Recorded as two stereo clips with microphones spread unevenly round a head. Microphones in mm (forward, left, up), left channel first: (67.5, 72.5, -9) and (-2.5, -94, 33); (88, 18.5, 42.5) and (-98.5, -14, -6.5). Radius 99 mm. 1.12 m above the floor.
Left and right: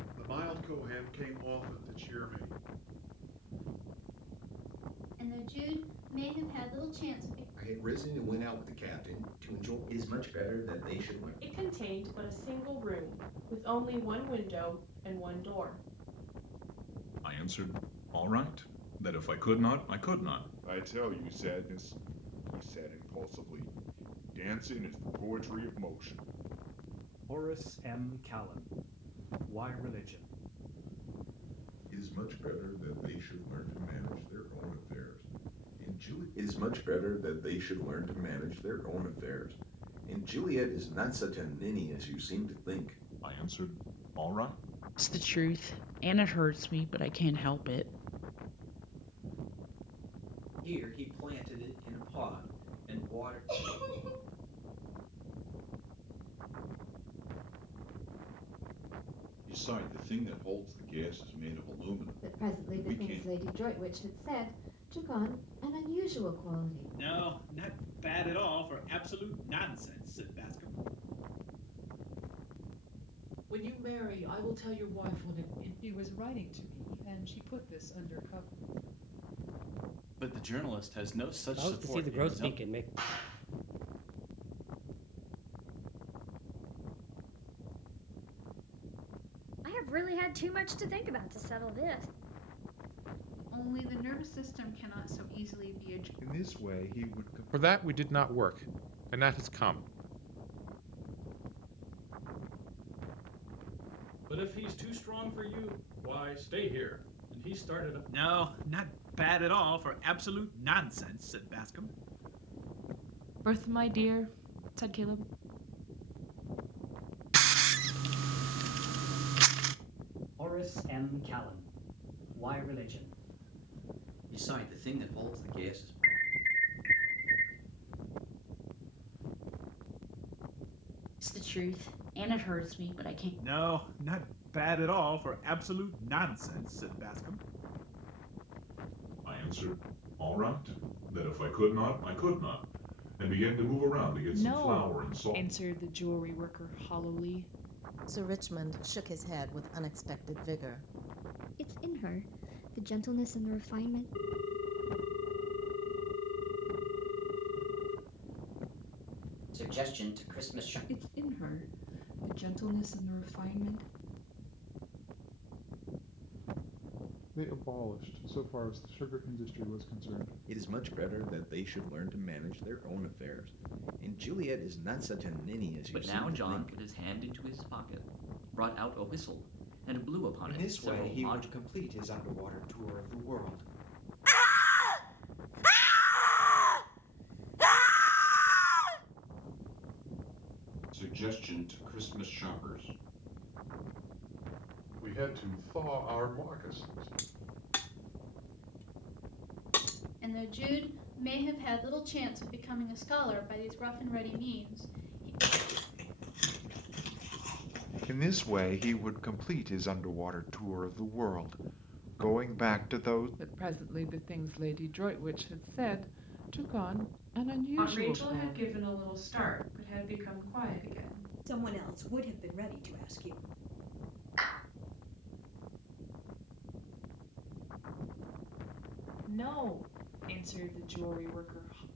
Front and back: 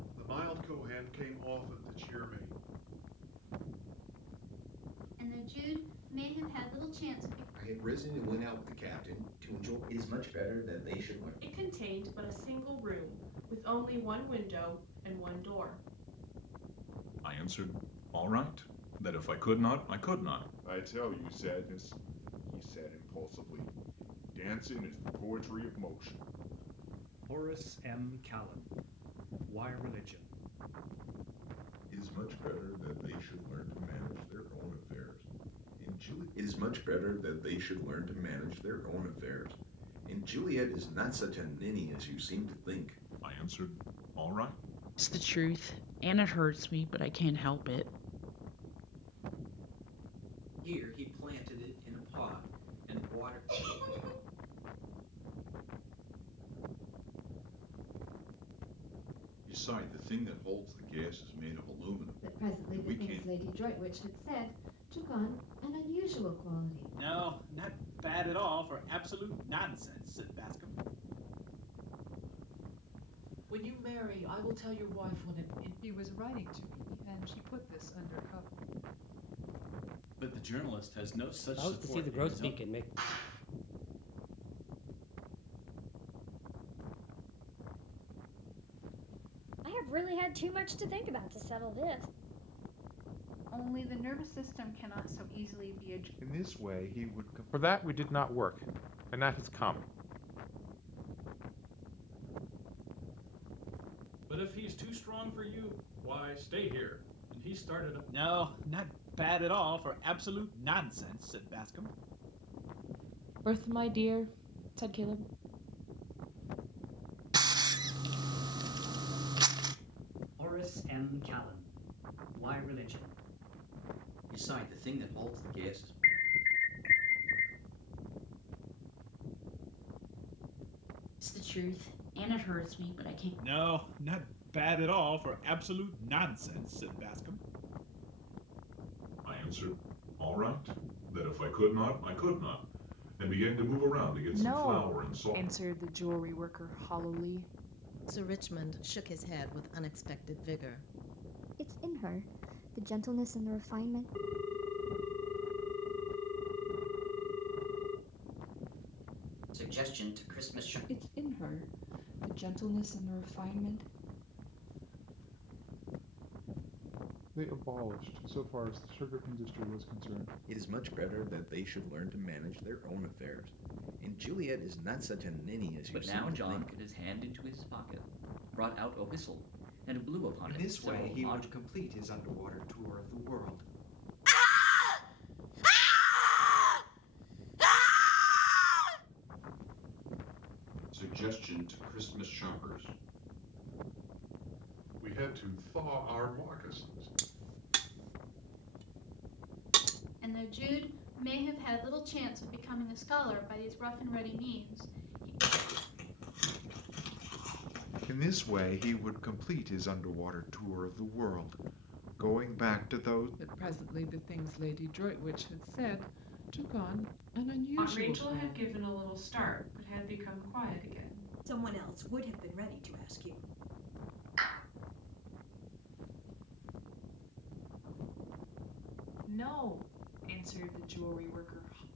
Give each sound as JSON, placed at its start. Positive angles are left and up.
{"t": 0.2, "sound": "a man speaking", "azimuth_deg": -160, "distance_m": 3.5}
{"t": 5.2, "sound": "a woman speaking", "azimuth_deg": -165, "distance_m": 7.0}
{"t": 7.6, "sound": "a man speaking", "azimuth_deg": -135, "distance_m": 4.5}
{"t": 9.9, "sound": "a man speaking", "azimuth_deg": -130, "distance_m": 3.5}
{"t": 11.4, "sound": "a woman speaking", "azimuth_deg": -175, "distance_m": 6.0}
{"t": 17.2, "sound": "a man speaking", "azimuth_deg": 45, "distance_m": 1.5}
{"t": 20.6, "sound": "a man speaking", "azimuth_deg": -55, "distance_m": 2.0}
{"t": 27.3, "sound": "a man speaking", "azimuth_deg": 170, "distance_m": 2.0}
{"t": 31.9, "sound": "a man speaking", "azimuth_deg": 40, "distance_m": 3.5}
{"t": 36.4, "sound": "a man speaking", "azimuth_deg": 170, "distance_m": 3.5}
{"t": 43.2, "sound": "a man speaking", "azimuth_deg": 15, "distance_m": 1.2}
{"t": 45.0, "sound": "a woman speaking", "azimuth_deg": 50, "distance_m": 0.5}
{"t": 50.6, "sound": "a man speaking", "azimuth_deg": -170, "distance_m": 6.5}
{"t": 53.5, "sound": "a giggle", "azimuth_deg": 180, "distance_m": 8.0}
{"t": 59.5, "sound": "a man speaking", "azimuth_deg": -175, "distance_m": 3.0}
{"t": 62.2, "sound": "a woman speaking", "azimuth_deg": -10, "distance_m": 3.5}
{"t": 66.9, "sound": "a man speaking", "azimuth_deg": 120, "distance_m": 2.0}
{"t": 73.5, "sound": "a woman speaking", "azimuth_deg": -155, "distance_m": 4.0}
{"t": 75.8, "sound": "a woman speaking", "azimuth_deg": 15, "distance_m": 1.8}
{"t": 80.2, "sound": "a man speaking", "azimuth_deg": -25, "distance_m": 3.0}
{"t": 81.5, "sound": "a man speaking", "azimuth_deg": -55, "distance_m": 1.0}
{"t": 83.0, "sound": "a clap", "azimuth_deg": -175, "distance_m": 6.5}
{"t": 89.6, "sound": "a woman speaking", "azimuth_deg": -145, "distance_m": 0.9}
{"t": 93.5, "sound": "a woman speaking", "azimuth_deg": 90, "distance_m": 1.9}
{"t": 96.2, "sound": "a man speaking", "azimuth_deg": 105, "distance_m": 0.9}
{"t": 97.5, "sound": "a man speaking", "azimuth_deg": -70, "distance_m": 0.5}
{"t": 104.3, "sound": "a man speaking", "azimuth_deg": -150, "distance_m": 3.0}
{"t": 108.1, "sound": "a man speaking", "azimuth_deg": -115, "distance_m": 1.0}
{"t": 113.5, "sound": "a woman speaking", "azimuth_deg": -115, "distance_m": 1.0}
{"t": 117.3, "sound": "a hiss", "azimuth_deg": -115, "distance_m": 0.6}
{"t": 120.4, "sound": "a man speaking", "azimuth_deg": 175, "distance_m": 5.0}
{"t": 124.3, "sound": "a man speaking", "azimuth_deg": -145, "distance_m": 3.0}
{"t": 126.0, "sound": "an alarm", "azimuth_deg": -20, "distance_m": 3.5}
{"t": 131.2, "sound": "a woman speaking", "azimuth_deg": -20, "distance_m": 2.5}
{"t": 133.4, "sound": "a man speaking", "azimuth_deg": 165, "distance_m": 0.8}
{"t": 139.2, "sound": "a man speaking", "azimuth_deg": -160, "distance_m": 8.0}
{"t": 144.3, "sound": "a woman speaking", "azimuth_deg": 120, "distance_m": 0.8}
{"t": 148.1, "sound": "a woman speaking", "azimuth_deg": -35, "distance_m": 0.7}
{"t": 151.6, "sound": "a woman speaking", "azimuth_deg": 115, "distance_m": 0.5}
{"t": 154.2, "sound": "a ringtone", "azimuth_deg": 90, "distance_m": 0.9}
{"t": 159.5, "sound": "a man speaking", "azimuth_deg": -175, "distance_m": 5.5}
{"t": 160.9, "sound": "a woman speaking", "azimuth_deg": 70, "distance_m": 1.9}
{"t": 167.3, "sound": "a man speaking", "azimuth_deg": 130, "distance_m": 0.7}
{"t": 170.5, "sound": "a man speaking", "azimuth_deg": -170, "distance_m": 1.1}
{"t": 175.9, "sound": "a man speaking", "azimuth_deg": -140, "distance_m": 1.9}
{"t": 180.5, "sound": "a man speaking", "azimuth_deg": 10, "distance_m": 4.0}
{"t": 184.3, "sound": "a scream", "azimuth_deg": 5, "distance_m": 0.7}
{"t": 190.9, "sound": "a man speaking", "azimuth_deg": -175, "distance_m": 9.5}
{"t": 195.0, "sound": "a man speaking", "azimuth_deg": 175, "distance_m": 4.5}
{"t": 197.2, "sound": "a crack", "azimuth_deg": 155, "distance_m": 0.5}
{"t": 200.2, "sound": "a woman speaking", "azimuth_deg": 20, "distance_m": 4.5}
{"t": 205.4, "sound": "chewing", "azimuth_deg": 20, "distance_m": 4.0}
{"t": 208.1, "sound": "a man speaking", "azimuth_deg": -15, "distance_m": 1.3}
{"t": 213.4, "sound": "a woman speaking", "azimuth_deg": -30, "distance_m": 1.2}
{"t": 217.8, "sound": "a woman speaking", "azimuth_deg": -155, "distance_m": 9.5}
{"t": 221.5, "sound": "a woman speaking", "azimuth_deg": -170, "distance_m": 3.0}
{"t": 224.4, "sound": "a clap", "azimuth_deg": 170, "distance_m": 7.5}
{"t": 229.3, "sound": "a woman speaking", "azimuth_deg": 15, "distance_m": 5.0}